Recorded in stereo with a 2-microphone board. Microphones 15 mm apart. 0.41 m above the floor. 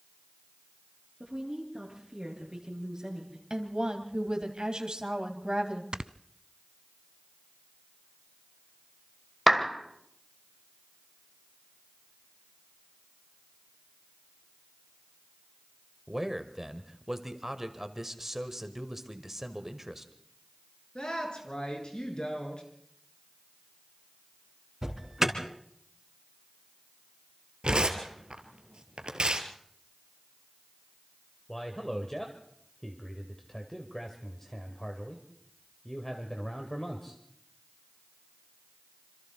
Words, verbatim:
But we need not fear that we can lose anything. And one who with an azure soul and gravity Where, then, was the object of this so sedulously dissembled interest? That's right, you don't. Why, hello, Jeff, he greeted the detective, grasping his hand heartily. You haven't been around for months.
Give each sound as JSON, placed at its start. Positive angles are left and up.
{"t": 1.2, "sound": "a woman speaking", "side_deg": -50, "distance_m": 8.0}
{"t": 3.5, "sound": "a woman speaking", "side_deg": -65, "distance_m": 2.5}
{"t": 5.9, "sound": "snoring", "side_deg": -80, "distance_m": 0.6}
{"t": 9.5, "sound": "a clap", "side_deg": -5, "distance_m": 2.0}
{"t": 16.1, "sound": "a man speaking", "side_deg": -20, "distance_m": 1.7}
{"t": 20.9, "sound": "a woman speaking", "side_deg": 75, "distance_m": 7.0}
{"t": 24.8, "sound": "an alarm", "side_deg": -25, "distance_m": 3.0}
{"t": 27.6, "sound": "tearing paper", "side_deg": -85, "distance_m": 2.0}
{"t": 31.5, "sound": "a man speaking", "side_deg": 25, "distance_m": 2.0}